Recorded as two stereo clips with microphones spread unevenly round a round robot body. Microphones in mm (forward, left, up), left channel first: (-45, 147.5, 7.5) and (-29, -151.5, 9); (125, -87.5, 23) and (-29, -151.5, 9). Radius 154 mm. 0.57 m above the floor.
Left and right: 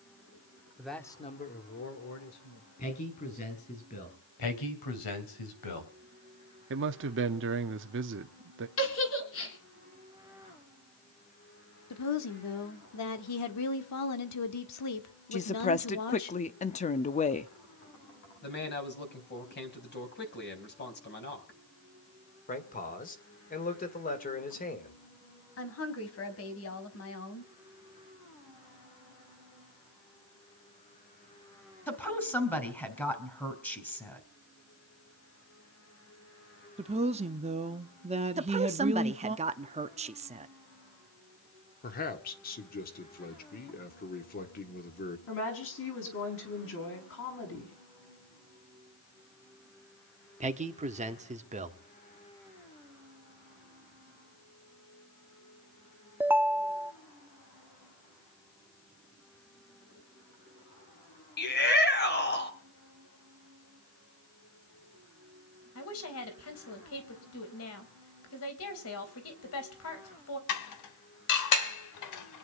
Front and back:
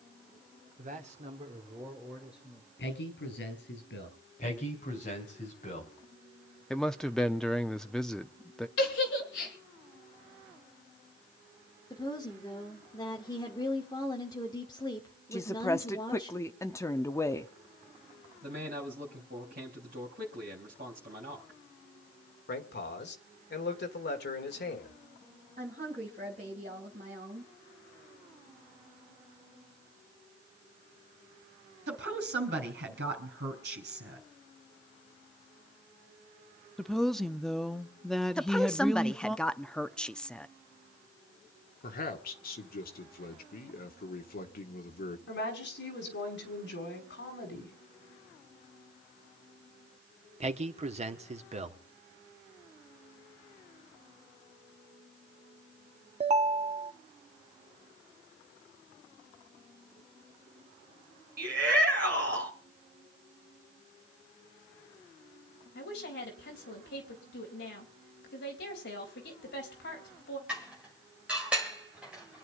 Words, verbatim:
Vast number of roar orders. Peggy presents his bill. Peggy presents his bill. It must have been during this visit that... Supposing, though, that he had really fallen into a deep sleep. She suppressed it watch. quickly and turned away. The man I was looking for came to the door quickly in response to my knock. Frank paused and looked at the letter in his hand. I'm hungry for a baby all of my own. Suppose somebody had gotten hurt, she said. Supposing, though, that Suppose he had somebody really had gotten hurt, she said. Perhaps, suggested Fledgeby, after reflecting with a very... Her Majesty was going to enjoy a comedy. Peggy presents his bill. I wish I had a pencil and paper to do it now, because I dare say I'll forget the best part before...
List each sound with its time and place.
0.8 s a man speaking: 170° right, 1.8 m; by 2.7 s 110° left, 3 m
2.8 s a man speaking: 25° left, 6 m
4.4 s a man speaking: 80° left, 3.5 m
6.7 s a man speaking: 70° right, 0.7 m
8.8 s a giggle: 40° left, 3 m
11.9 s a woman speaking: 95° left, 1.8 m
15.3 s a woman speaking: 85° left, 0.6 m
18.4 s a man speaking: 150° left, 4.5 m
22.5 s a man speaking: 30° left, 2.0 m
25.6 s a woman speaking: 135° left, 3.5 m
31.9 s a woman speaking: 175° left, 4 m
36.8 s a woman speaking: 75° right, 1.0 m
38.4 s a woman speaking: 65° right, 0.7 m
41.8 s a man speaking: 40° left, 1.7 m
45.3 s a woman speaking: 40° left, 5.5 m
50.4 s a man speaking: 145° right, 1.5 m
56.2 s a ringtone: 170° right, 0.6 m
61.4 s a shout: 150° left, 3 m
65.8 s a woman speaking: 50° left, 3.5 m
70.5 s dishes clattering: 120° left, 1.6 m